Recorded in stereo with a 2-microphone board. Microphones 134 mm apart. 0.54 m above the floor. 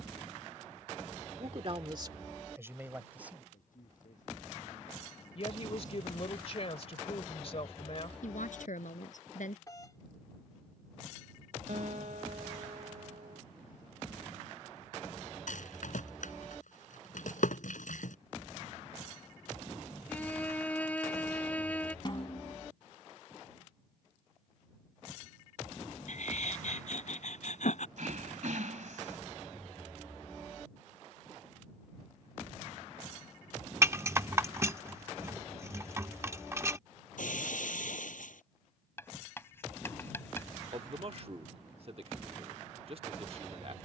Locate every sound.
1.4 s a man speaking: 50° right (ahead or behind); by 3.4 s 10° right (ahead or behind)
3.5 s a man speaking: 75° left (ahead or behind)
5.3 s a woman speaking: 50° left (ahead or behind)
8.2 s a woman speaking: 70° left (ahead or behind)
9.7 s a doorbell: 25° left (ahead or behind)
11.7 s a guitar: 75° right (ahead or behind)
15.5 s a rattle: 70° left (ahead or behind)
20.1 s a violin: 10° left (ahead or behind)
22.1 s a snare drum: 35° left (ahead or behind)
26.1 s laughter: 65° left (ahead or behind)
28.0 s throat clearing: 65° right (ahead or behind)
33.8 s a rattle: 20° right (ahead or behind)
37.2 s breaking glass: 75° left (ahead or behind)
39.0 s writing: 15° left (ahead or behind)
40.7 s a man speaking: 45° right (ahead or behind)